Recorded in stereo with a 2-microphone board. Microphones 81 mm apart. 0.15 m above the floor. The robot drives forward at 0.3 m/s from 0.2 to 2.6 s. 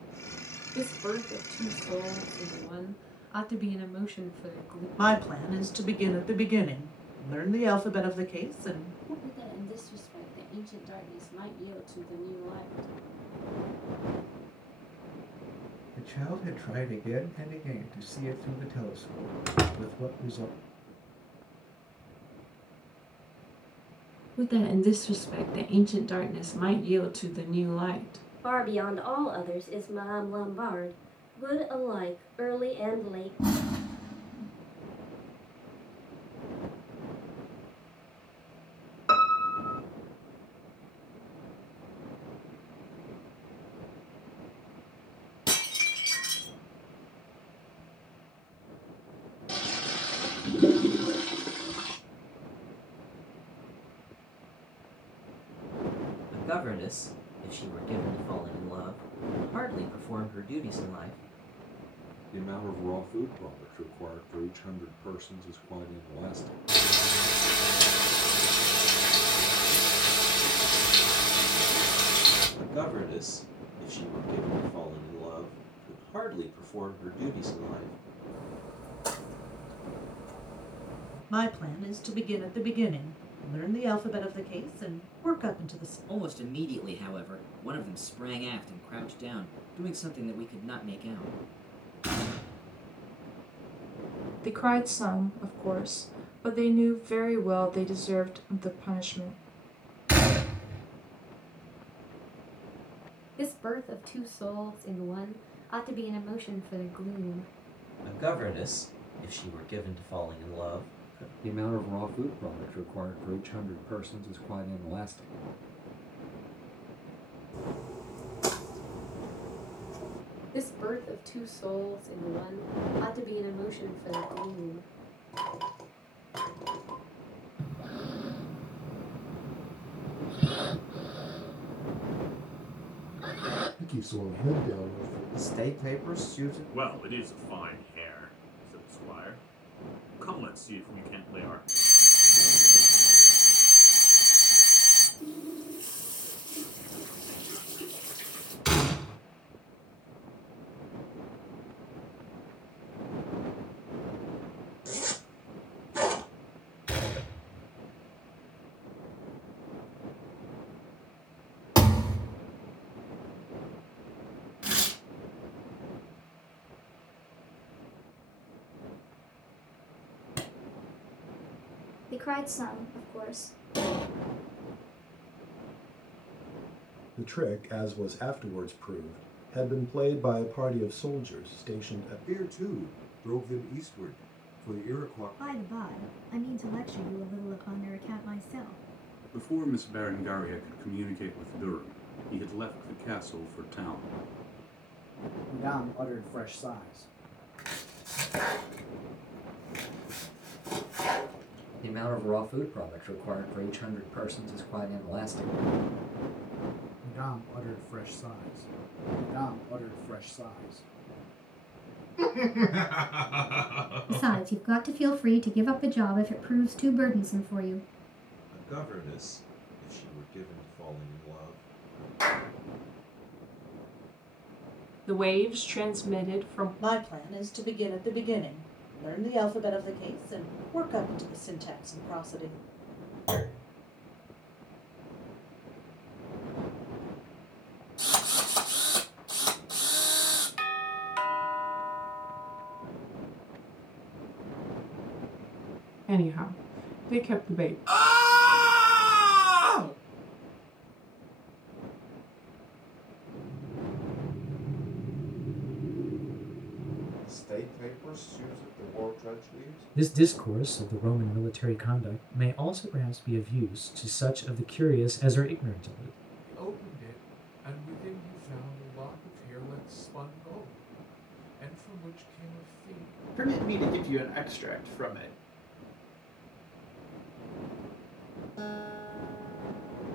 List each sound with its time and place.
0.8 s a woman speaking: 10° right (ahead or behind), 1.1 m
5.0 s a woman speaking: 15° left (ahead or behind), 1.0 m
9.2 s a woman speaking: 60° left (ahead or behind), 2.5 m
16.0 s a man speaking: 10° left (ahead or behind), 2.0 m
19.5 s a door slam: 10° right (ahead or behind), 1.0 m
24.4 s a woman speaking: 5° left (ahead or behind), 1.5 m
28.4 s a woman speaking: 15° left (ahead or behind), 1.0 m
33.4 s an explosion: 70° left (ahead or behind), 3.5 m
39.1 s a piano: 50° left (ahead or behind), 0.8 m
45.5 s dishes clattering: 65° left (ahead or behind), 2.5 m
49.5 s a toilet flushing: 15° left (ahead or behind), 1.1 m
56.3 s a man speaking: 25° left (ahead or behind), 1.0 m
62.3 s a man speaking: 50° left (ahead or behind), 2.5 m
66.7 s frying: 65° left (ahead or behind), 2.5 m
72.6 s a man speaking: 50° left (ahead or behind), 2.5 m
78.3 s a splash: 65° left (ahead or behind), 3 m
81.3 s a woman speaking: 15° left (ahead or behind), 1.1 m
86.1 s a man speaking: 10° right (ahead or behind), 1.1 m
92.0 s a gunshot: 20° right (ahead or behind), 1.5 m
94.4 s a woman speaking: 10° right (ahead or behind), 1.2 m
100.1 s a gunshot: 20° right (ahead or behind), 0.5 m
103.4 s a woman speaking: 20° left (ahead or behind), 1.3 m
108.0 s a man speaking: 25° left (ahead or behind), 2.5 m
111.4 s a man speaking: 20° right (ahead or behind), 1.2 m
117.5 s a splash: 45° left (ahead or behind), 1.6 m
120.5 s a woman speaking: 50° left (ahead or behind), 1.6 m
124.1 s knocking: centre (ahead or behind), 1.7 m
127.6 s breathing: 20° right (ahead or behind), 0.6 m
133.8 s a man speaking: 35° left (ahead or behind), 1.8 m
135.3 s a man speaking: 45° left (ahead or behind), 1.9 m
136.7 s a man speaking: 30° left (ahead or behind), 1.1 m
141.7 s a fire alarm: 40° left (ahead or behind), 3 m
145.2 s a running tap: 70° left (ahead or behind), 2.5 m
148.7 s a gunshot: 5° left (ahead or behind), 0.7 m
154.8 s a zipper: 25° right (ahead or behind), 1.3 m
156.9 s a gunshot: 20° left (ahead or behind), 0.7 m
161.8 s a thud: 55° left (ahead or behind), 3 m
164.6 s tearing paper: 15° right (ahead or behind), 1.1 m
170.4 s a clap: 30° left (ahead or behind), 1.5 m
172.1 s a woman speaking: 30° left (ahead or behind), 1.7 m
173.8 s an explosion: 80° left, 0.5 m
177.2 s a man speaking: 25° left (ahead or behind), 1.6 m
182.3 s a man speaking: 45° left (ahead or behind), 1.6 m
185.4 s a woman speaking: 15° right (ahead or behind), 1.2 m
189.3 s a man speaking: 35° left (ahead or behind), 1.3 m
195.5 s a man speaking: 60° left (ahead or behind), 2.5 m
197.6 s chopping: 5° left (ahead or behind), 1.5 m
201.8 s a man speaking: 40° left (ahead or behind), 2 m
207.0 s a man speaking: 35° left (ahead or behind), 1.3 m
209.2 s a man speaking: 65° left (ahead or behind), 2 m
212.2 s laughter: 20° left (ahead or behind), 1.6 m
214.1 s a woman speaking: 10° right (ahead or behind), 1.4 m
218.5 s a man speaking: 40° left (ahead or behind), 2 m
222.2 s a clap: 35° left (ahead or behind), 2.5 m
225.1 s a woman speaking: 5° right (ahead or behind), 1.4 m
226.8 s a woman speaking: 60° left (ahead or behind), 3 m
233.3 s a clunk: 35° left (ahead or behind), 2.5 m
238.0 s a drill: 65° left (ahead or behind), 2.5 m
240.6 s a doorbell: 10° left (ahead or behind), 1.8 m
246.1 s a woman speaking: 10° right (ahead or behind), 1.1 m
247.9 s a scream: 20° right (ahead or behind), 1.3 m
253.4 s breathing: 55° left (ahead or behind), 2.5 m
257.2 s a man speaking: 35° left (ahead or behind), 3 m
259.9 s a man speaking: 10° left (ahead or behind), 1.2 m
266.4 s a woman speaking: 15° left (ahead or behind), 2 m
273.4 s a man speaking: 50° left (ahead or behind), 2.5 m
278.6 s a guitar: 45° left (ahead or behind), 3 m